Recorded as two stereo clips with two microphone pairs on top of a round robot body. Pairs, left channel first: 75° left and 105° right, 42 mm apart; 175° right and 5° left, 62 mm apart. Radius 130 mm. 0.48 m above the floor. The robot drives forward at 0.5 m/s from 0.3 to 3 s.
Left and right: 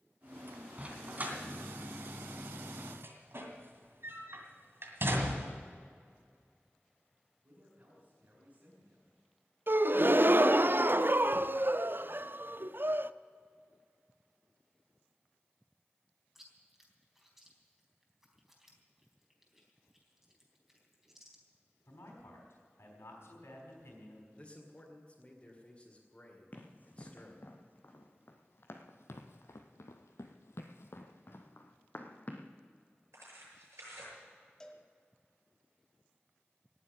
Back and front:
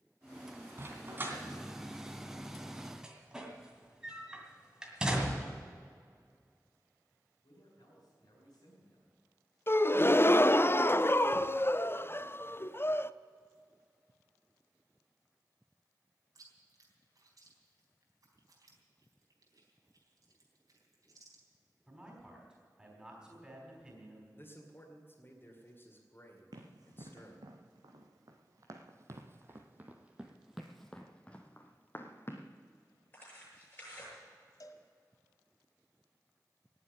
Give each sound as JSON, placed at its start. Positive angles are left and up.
{"t": 0.8, "sound": "a dog barking", "azimuth_deg": -50, "distance_m": 2.5}
{"t": 7.4, "sound": "a man speaking", "azimuth_deg": -155, "distance_m": 6.5}
{"t": 9.7, "sound": "a gasp", "azimuth_deg": -130, "distance_m": 0.6}
{"t": 16.4, "sound": "chewing", "azimuth_deg": -20, "distance_m": 4.0}
{"t": 21.9, "sound": "a man speaking", "azimuth_deg": 80, "distance_m": 4.0}
{"t": 24.4, "sound": "a man speaking", "azimuth_deg": 130, "distance_m": 2.5}
{"t": 26.5, "sound": "running footsteps", "azimuth_deg": 20, "distance_m": 2.5}
{"t": 33.1, "sound": "tearing paper", "azimuth_deg": -115, "distance_m": 8.5}
{"t": 34.6, "sound": "a cowbell", "azimuth_deg": 155, "distance_m": 1.2}